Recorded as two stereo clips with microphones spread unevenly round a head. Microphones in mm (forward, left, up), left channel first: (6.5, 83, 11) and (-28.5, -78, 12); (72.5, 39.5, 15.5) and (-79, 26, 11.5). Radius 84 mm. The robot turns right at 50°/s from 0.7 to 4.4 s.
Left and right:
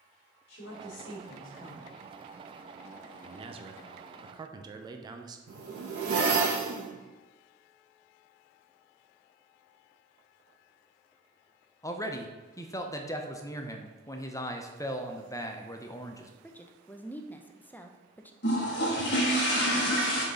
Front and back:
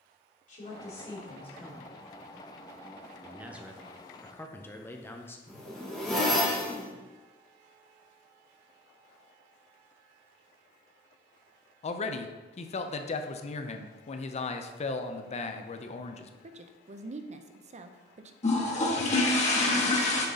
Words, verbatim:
She went to see him come. In Nazareth, a carpenter laid down the stone. Already, he felt that death was near him when his eyes fell on the bag where the oranges. Bridget was neatness itself, but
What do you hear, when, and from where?
0.5 s a woman speaking: 45° left, 2.5 m; by 1.9 s 105° left, 2.5 m
3.2 s a man speaking: 120° right, 0.5 m; by 5.4 s 60° right, 0.5 m
5.5 s a zipper: 85° right, 1.5 m
11.8 s a man speaking: 15° left, 0.6 m
16.4 s a woman speaking: 155° left, 0.6 m
18.4 s a toilet flushing: 50° left, 1.2 m